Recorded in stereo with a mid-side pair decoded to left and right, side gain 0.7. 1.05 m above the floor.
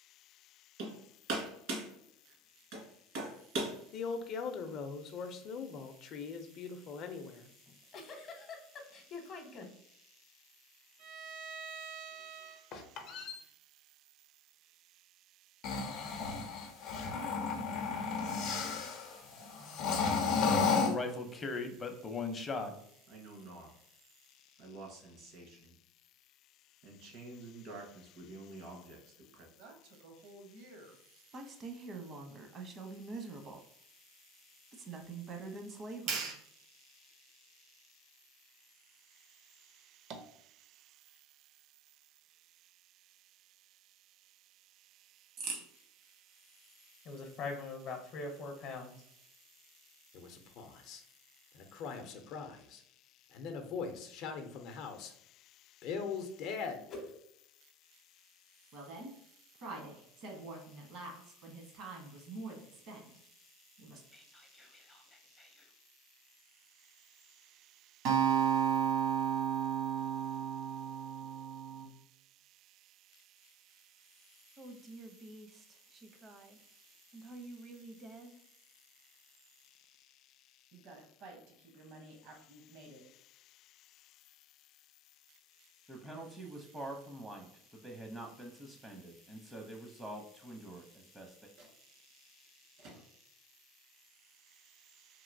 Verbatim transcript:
The old Guelder rose or snowball tree is beautiful anywhere. You're quite good. The rifle carried but the one shot. I know not. I lost sensation. And chains and darkness were the only objects that pressed. That took a whole year. If I stay here longer, I shall be miserable. It's nothing better than slavery. It was a fragment of about three or four pounds. There was a pause, and a cry of surprise, and then a voice shouting from the house, "Bill's dead!" Well then, Friday, said Worthing at last, when his time was more than spent. You must be like your little "Oh dear beast," she cried, "and are you really dead?" You've got to fight to keep your money after you've made it. Their penalty was far from light, but they had not been suspended, and so they resolved to endure as best they could.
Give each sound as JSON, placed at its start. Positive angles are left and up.
{"t": 0.8, "sound": "hammering", "azimuth_deg": -70, "distance_m": 1.4}
{"t": 3.9, "sound": "a woman speaking", "azimuth_deg": 50, "distance_m": 0.5}
{"t": 7.7, "sound": "a giggle", "azimuth_deg": 40, "distance_m": 0.7}
{"t": 11.0, "sound": "a violin", "azimuth_deg": -70, "distance_m": 0.8}
{"t": 12.7, "sound": "a squeak", "azimuth_deg": 55, "distance_m": 0.5}
{"t": 15.6, "sound": "snoring", "azimuth_deg": 60, "distance_m": 0.6}
{"t": 20.9, "sound": "a man speaking", "azimuth_deg": 25, "distance_m": 0.6}
{"t": 23.1, "sound": "a man speaking", "azimuth_deg": -65, "distance_m": 1.3}
{"t": 29.6, "sound": "a woman speaking", "azimuth_deg": -65, "distance_m": 0.9}
{"t": 31.3, "sound": "a woman speaking", "azimuth_deg": -35, "distance_m": 0.7}
{"t": 36.1, "sound": "a clap", "azimuth_deg": -55, "distance_m": 0.7}
{"t": 40.1, "sound": "tapping", "azimuth_deg": -55, "distance_m": 0.6}
{"t": 45.4, "sound": "a crack", "azimuth_deg": -65, "distance_m": 1.0}
{"t": 47.0, "sound": "a man speaking", "azimuth_deg": 60, "distance_m": 0.7}
{"t": 50.1, "sound": "a man speaking", "azimuth_deg": 60, "distance_m": 0.5}
{"t": 56.9, "sound": "a whoosh", "azimuth_deg": 40, "distance_m": 0.7}
{"t": 58.7, "sound": "a woman speaking", "azimuth_deg": -60, "distance_m": 1.0}
{"t": 64.1, "sound": "whispering", "azimuth_deg": 15, "distance_m": 0.5}
{"t": 68.0, "sound": "a guitar", "azimuth_deg": -70, "distance_m": 1.1}
{"t": 74.6, "sound": "a woman speaking", "azimuth_deg": -30, "distance_m": 0.6}
{"t": 80.7, "sound": "a woman speaking", "azimuth_deg": -60, "distance_m": 0.9}
{"t": 85.9, "sound": "a woman speaking", "azimuth_deg": -10, "distance_m": 0.5}
{"t": 91.6, "sound": "a microwave", "azimuth_deg": -65, "distance_m": 1.3}